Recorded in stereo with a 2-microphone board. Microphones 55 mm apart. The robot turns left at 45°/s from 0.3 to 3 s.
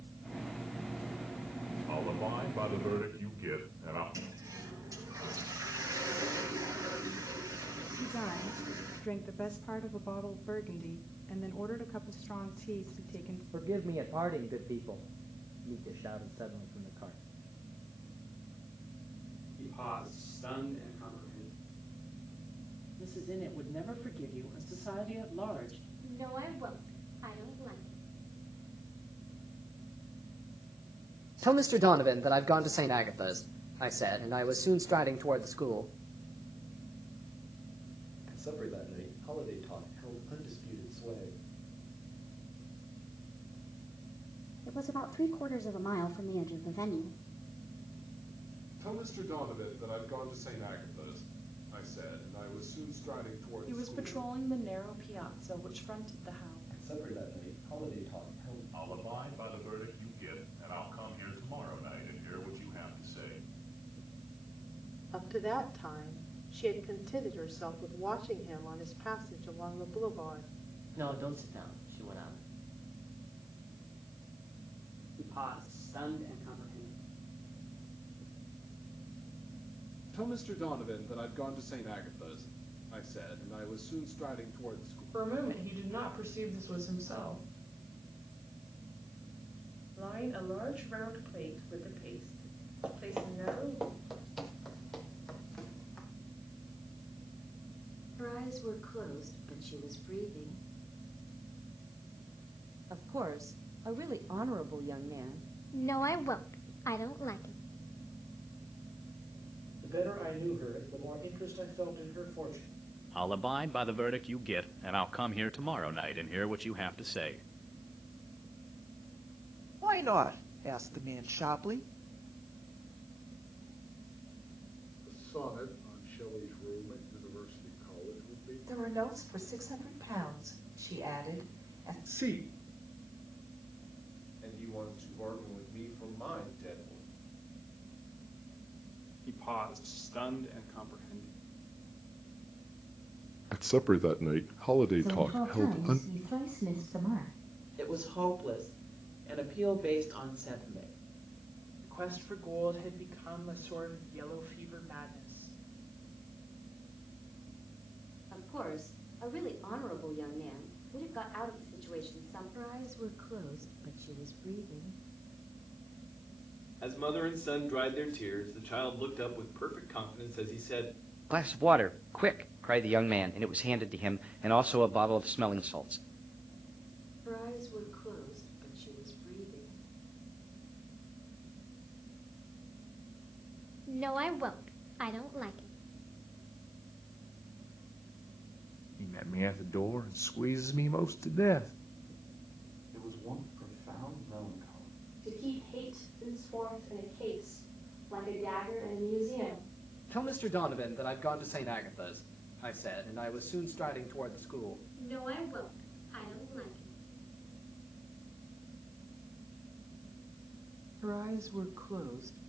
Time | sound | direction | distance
1.9 | a man speaking | 55° right | 5 m
4.1 | a toilet flushing | 85° right | 7.5 m
8.0 | a woman speaking | 20° left (ahead or behind) | 1.7 m
13.5 | a man speaking | 80° right | 1.4 m
19.6 | a man speaking | 10° left (ahead or behind) | 8 m
23.0 | a woman speaking | 5° left (ahead or behind) | 3 m
26.0 | a woman speaking | 75° right (ahead or behind) | 4.5 m
31.4 | a man speaking | 90° right | 1.1 m
38.3 | a man speaking | 10° right (ahead or behind) | 5.5 m
44.7 | a woman speaking | 80° left | 1.6 m
48.8 | a man speaking | 60° right (ahead or behind) | 5.5 m
53.7 | a woman speaking | centre (ahead or behind) | 3.5 m
56.7 | a man speaking | 20° left (ahead or behind) | 7 m
58.7 | a man speaking | 85° right | 7.5 m
65.1 | a woman speaking | 5° right (ahead or behind) | 4.5 m
71.0 | a man speaking | 45° right (ahead or behind) | 4 m
75.2 | a man speaking | 60° right (ahead or behind) | 3 m
80.1 | a man speaking | 10° left (ahead or behind) | 2 m
85.1 | a woman speaking | 55° right (ahead or behind) | 5.5 m
90.0 | a woman speaking | 20° right (ahead or behind) | 6.5 m
92.8 | footsteps | 20° right (ahead or behind) | 1.5 m
98.2 | a woman speaking | 5° left (ahead or behind) | 5.5 m
102.9 | a woman speaking | 70° right (ahead or behind) | 1.7 m
105.7 | a woman speaking | 65° left (ahead or behind) | 1.2 m
109.8 | a man speaking | 65° right (ahead or behind) | 7.5 m
113.2 | a man speaking | centre (ahead or behind) | 0.7 m
119.8 | a woman speaking | 60° right (ahead or behind) | 0.7 m
125.1 | a man speaking | 20° left (ahead or behind) | 5 m
128.7 | a woman speaking | 80° right | 6 m
132.1 | a man speaking | 50° right (ahead or behind) | 2.5 m
134.4 | a man speaking | 10° left (ahead or behind) | 6.5 m
139.3 | a man speaking | centre (ahead or behind) | 2 m
143.5 | a man speaking | 5° right (ahead or behind) | 0.8 m
145.0 | a woman speaking | 30° right (ahead or behind) | 3 m
147.8 | a woman speaking | 25° right (ahead or behind) | 4.5 m
151.8 | a woman speaking | 40° right (ahead or behind) | 4.5 m
158.3 | a woman speaking | 10° left (ahead or behind) | 6 m
162.5 | a woman speaking | 55° right (ahead or behind) | 1.9 m
166.8 | a man speaking | 25° left (ahead or behind) | 4.5 m
171.3 | a man speaking | 25° right (ahead or behind) | 0.7 m
177.2 | a woman speaking | 5° left (ahead or behind) | 7 m
183.9 | a woman speaking | 20° right (ahead or behind) | 1.1 m
189.0 | a man speaking | 60° left (ahead or behind) | 1.0 m
192.9 | a man speaking | 75° right (ahead or behind) | 7.5 m
195.2 | a woman speaking | 15° right (ahead or behind) | 6.5 m
200.1 | a man speaking | 35° left (ahead or behind) | 1.9 m
204.9 | a woman speaking | 25° left (ahead or behind) | 9 m
211.0 | a woman speaking | 60° right (ahead or behind) | 1.8 m